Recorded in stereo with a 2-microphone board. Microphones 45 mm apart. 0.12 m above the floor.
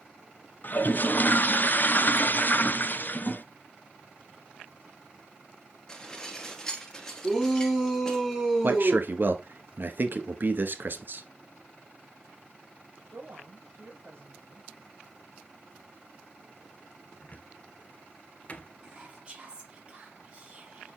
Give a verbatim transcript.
Ooh. Quite sure he will, and I think it will be this Christmas. Go on, do your present. I've just become here.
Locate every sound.
0.6 s a toilet flushing: 40° left (ahead or behind), 0.5 m
5.9 s dishes clattering: 15° left (ahead or behind), 1.6 m
7.2 s a shout: 5° left (ahead or behind), 2.5 m
8.6 s a man speaking: 50° right (ahead or behind), 1.6 m
13.1 s a woman speaking: 55° right (ahead or behind), 4.5 m
17.2 s a cupboard door: 30° left (ahead or behind), 1.0 m
18.8 s whispering: 25° right (ahead or behind), 3 m